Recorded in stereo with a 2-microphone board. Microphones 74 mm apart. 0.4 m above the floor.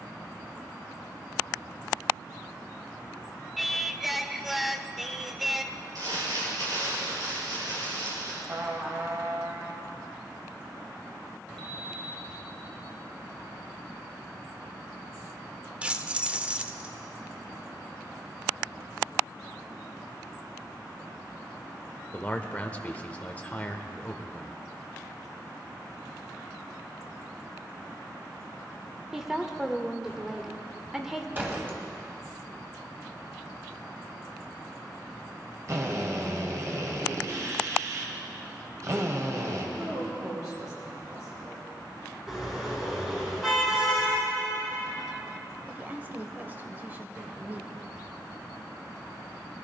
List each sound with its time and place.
3.6 s singing: centre (ahead or behind), 0.5 m
6.0 s crumpling: 60° right (ahead or behind), 5 m
8.5 s a trumpet: 40° right (ahead or behind), 2 m
11.6 s an alarm clock: 80° right, 7.5 m
15.8 s keys jangling: 15° right (ahead or behind), 0.6 m
22.1 s a man speaking: 20° left (ahead or behind), 1.0 m
29.1 s a woman speaking: 5° right (ahead or behind), 1.0 m
31.4 s a door slam: 25° right (ahead or behind), 2 m
35.7 s a drill: 45° right (ahead or behind), 2 m
39.8 s a woman speaking: 55° right (ahead or behind), 6 m
42.3 s a car horn: 10° right (ahead or behind), 7 m
45.6 s a woman speaking: 25° right (ahead or behind), 1.3 m